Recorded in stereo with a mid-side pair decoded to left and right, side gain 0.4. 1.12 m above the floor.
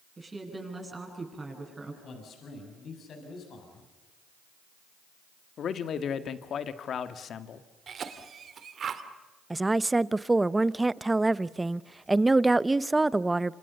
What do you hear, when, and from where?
0.2 s a woman speaking: 30° right, 10 m
2.0 s a man speaking: 65° left, 7 m
5.6 s a man speaking: 60° left, 1.9 m
7.9 s a cough: 55° right, 3 m
9.5 s a woman speaking: 20° right, 0.8 m